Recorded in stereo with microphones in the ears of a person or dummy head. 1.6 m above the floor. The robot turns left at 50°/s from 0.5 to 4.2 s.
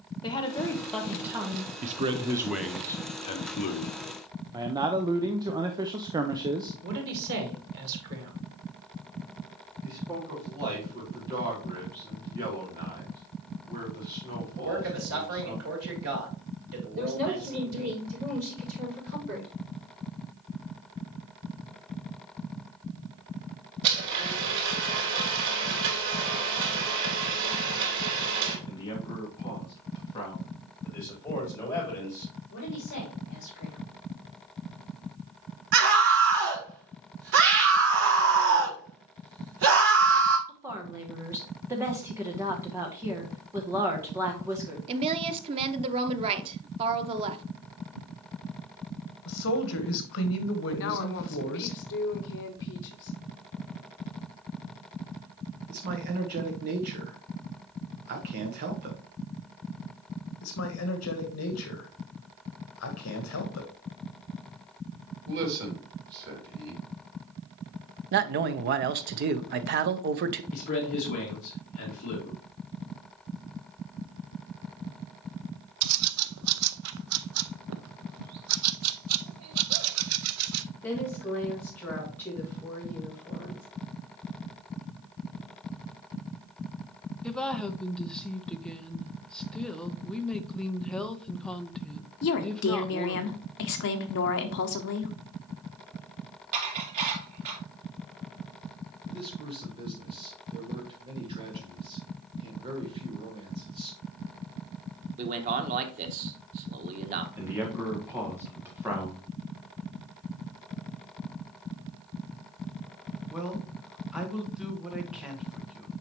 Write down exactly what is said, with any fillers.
They had a very pleasant tone. He spread his wings and flew. I am not alluding to unofficial skirmishes. What did he say? Asked Graham. He spoke of life with the dog ribs and yellow knives, where the snow falls. Work of the suffering and tortured God. The there was no human being to whom she could turn for comfort. And the Emperor paused with a frown. But this affords no evidence. What did he say? Asked Graham. Farm laborers, the best he could adopt about here, with large black whiskers. Emilius commanded the Roman right, borrow the left. A soldier is cleaning the windows and floors. Now I want some beef stew and canned peaches. It's my energetic nature. I can't help it. It's my energetic nature. I can't help it. Listen, said he. Not knowing what else to do, I paddled over to... He spread his wings and flew. Then his glance dropped to the four uniforms. If I have been deceived again, still, we may glean health and content. You're a dear, Miriam, more. exclaimed Nora impulsively. In this gruesome business, there lurked many tragedies, and very few romances. We went on like this, slowly enough. And the Emperor paused with a frown. Well, I will do what I can for you.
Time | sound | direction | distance
0.2 | a woman speaking | 25° left | 1.4 m
1.8 | a man speaking | 140° right | 0.7 m
4.5 | a man speaking | 20° right (ahead or behind) | 0.6 m
6.8 | a man speaking | 55° right (ahead or behind) | 2.0 m
9.8 | a man speaking | 20° right (ahead or behind) | 3 m
14.6 | a man speaking | 85° right | 3 m
17.0 | a woman speaking | 65° right (ahead or behind) | 4 m
23.8 | a blender | 65° right (ahead or behind) | 2.5 m
28.7 | a man speaking | 25° left (ahead or behind) | 2.5 m
30.8 | a man speaking | 15° left (ahead or behind) | 5 m
32.5 | a man speaking | 55° left (ahead or behind) | 2.5 m
35.7 | a scream | 65° right (ahead or behind) | 2 m
40.5 | a woman speaking | 15° right (ahead or behind) | 0.9 m
44.9 | a woman speaking | 30° right (ahead or behind) | 0.7 m
49.2 | a woman speaking | 75° left (ahead or behind) | 1.2 m
50.7 | a woman speaking | 65° left (ahead or behind) | 0.7 m
55.7 | a man speaking | 50° right (ahead or behind) | 1.1 m
60.4 | a man speaking | 80° left | 1.3 m
65.3 | a man speaking | 60° right (ahead or behind) | 2.5 m
68.1 | a man speaking | 55° right (ahead or behind) | 0.5 m
70.5 | a man speaking | 45° left (ahead or behind) | 2 m
75.8 | a bird | 85° right | 0.6 m
80.8 | a woman speaking | 10° left (ahead or behind) | 2.5 m
87.2 | a woman speaking | 5° left (ahead or behind) | 0.5 m
92.2 | a woman speaking | 55° left (ahead or behind) | 0.9 m
96.5 | dishes clattering | 40° right (ahead or behind) | 2.5 m
99.1 | a man speaking | 30° right (ahead or behind) | 1.7 m
105.2 | a man speaking | 40° right (ahead or behind) | 1.1 m
107.4 | a man speaking | 10° right (ahead or behind) | 1.6 m
113.3 | a man speaking | centre (ahead or behind) | 1.3 m